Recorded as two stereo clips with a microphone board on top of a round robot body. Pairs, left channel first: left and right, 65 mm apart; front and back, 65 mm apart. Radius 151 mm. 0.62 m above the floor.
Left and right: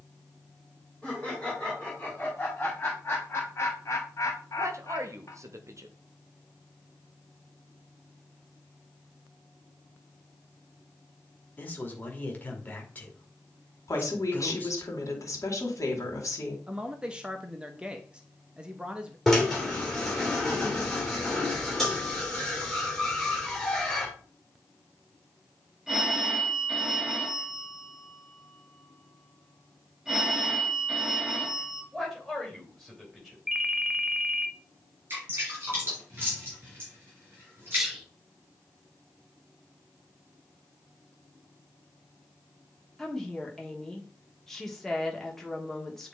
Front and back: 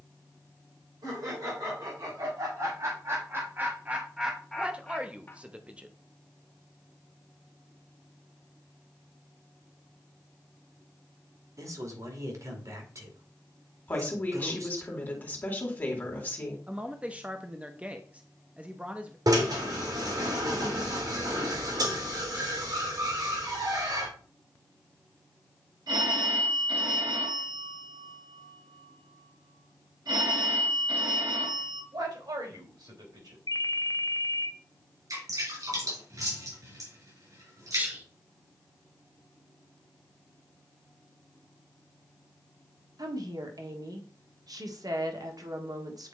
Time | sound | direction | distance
1.0 | laughter | straight behind | 3 m
4.6 | a man speaking | 110° right | 1.1 m
11.6 | a man speaking | 150° left | 1.8 m
13.9 | a woman speaking | 60° left | 2 m
16.7 | a man speaking | 140° right | 0.9 m
19.3 | a drill | straight behind | 2.5 m
25.9 | a phone ringing | 175° right | 2.5 m
31.9 | a man speaking | 175° right | 3.5 m
33.5 | a ringtone | 10° right | 0.7 m
35.1 | dripping | 150° right | 4 m
37.7 | whispering | 170° right | 1.2 m
43.0 | a woman speaking | 175° left | 1.5 m